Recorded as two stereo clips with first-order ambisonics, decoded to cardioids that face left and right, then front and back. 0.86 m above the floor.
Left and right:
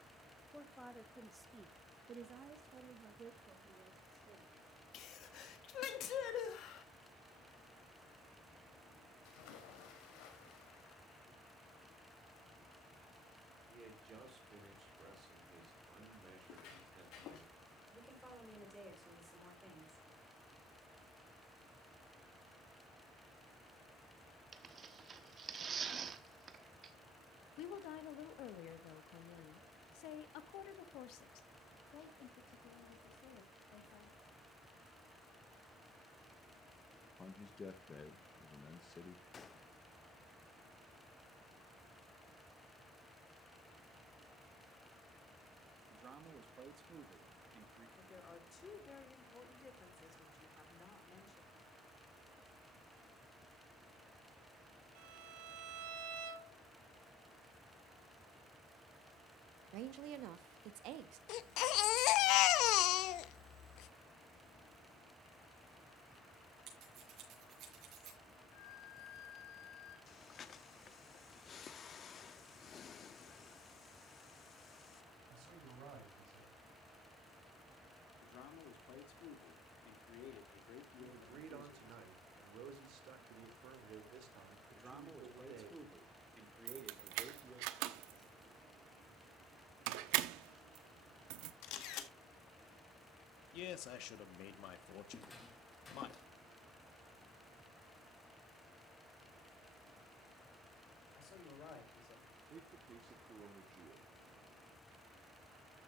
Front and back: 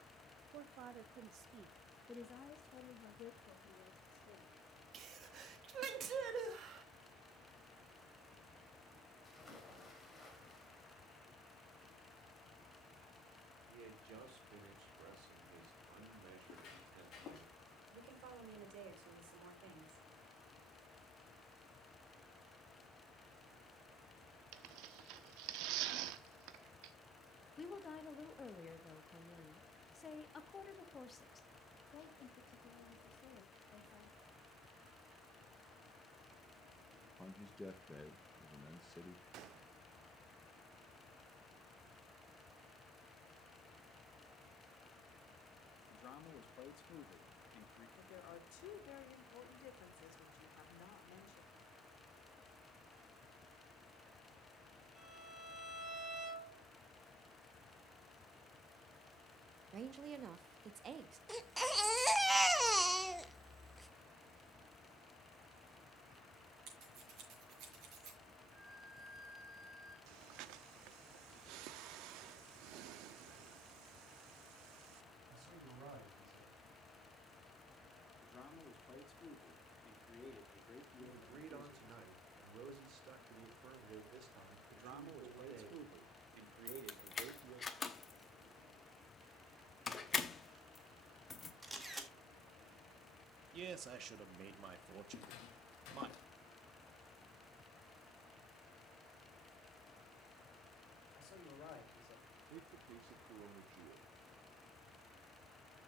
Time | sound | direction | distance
0.5 | a woman speaking | 175° left | 1.4 m
4.9 | a sneeze | 130° left | 1.6 m
9.2 | a splash | 85° left | 3 m
13.7 | a man speaking | 155° right | 3 m
16.4 | footsteps | 55° left | 6 m
17.9 | a woman speaking | 175° right | 3.5 m
24.5 | tearing paper | 155° right | 1.0 m
27.6 | a woman speaking | 70° left | 1.2 m
31.9 | a woman speaking | 50° left | 1.7 m
37.2 | a man speaking | 70° left | 0.7 m
39.3 | a gunshot | 155° left | 0.6 m
45.9 | a man speaking | 35° right | 1.2 m
48.0 | a woman speaking | 20° left | 2 m
55.0 | a violin | 90° right | 4 m
59.7 | a woman speaking | 120° right | 0.9 m
61.3 | a baby crying | 95° left | 0.6 m
66.7 | scissors | 135° right | 6 m
68.5 | a flute | 120° left | 5 m
70.1 | breathing | 150° left | 0.6 m
75.3 | a man speaking | 130° right | 7 m
78.2 | a man speaking | 75° left | 2 m
81.0 | a man speaking | 130° right | 2.5 m
84.7 | a man speaking | 170° right | 1.8 m
86.7 | keys jangling | 75° right | 1.0 m
91.6 | a camera shutter | 100° left | 1.7 m
93.5 | a man speaking | 125° left | 1.1 m
95.1 | footsteps | 10° left | 1.5 m
101.2 | a man speaking | 45° left | 3.5 m
102.5 | a man speaking | 155° right | 1.2 m